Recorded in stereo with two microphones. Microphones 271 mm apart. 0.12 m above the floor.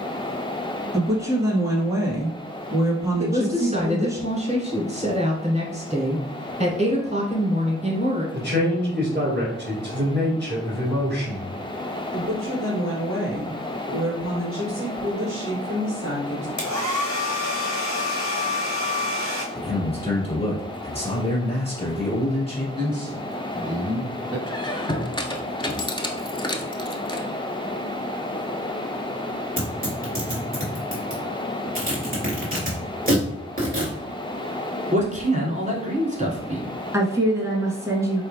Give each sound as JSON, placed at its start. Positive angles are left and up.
{"t": 0.9, "sound": "a woman speaking", "side_deg": -10, "distance_m": 1.3}
{"t": 3.2, "sound": "a woman speaking", "side_deg": -25, "distance_m": 1.3}
{"t": 8.3, "sound": "a man speaking", "side_deg": -40, "distance_m": 2.0}
{"t": 12.1, "sound": "a woman speaking", "side_deg": -50, "distance_m": 1.9}
{"t": 16.6, "sound": "a hair dryer", "side_deg": 85, "distance_m": 1.1}
{"t": 19.6, "sound": "a man speaking", "side_deg": 20, "distance_m": 1.5}
{"t": 22.8, "sound": "a man speaking", "side_deg": -15, "distance_m": 1.5}
{"t": 24.5, "sound": "a squeak", "side_deg": 15, "distance_m": 0.5}
{"t": 29.6, "sound": "tearing paper", "side_deg": -30, "distance_m": 2.0}
{"t": 34.9, "sound": "a man speaking", "side_deg": -30, "distance_m": 1.1}
{"t": 36.9, "sound": "a woman speaking", "side_deg": -10, "distance_m": 1.2}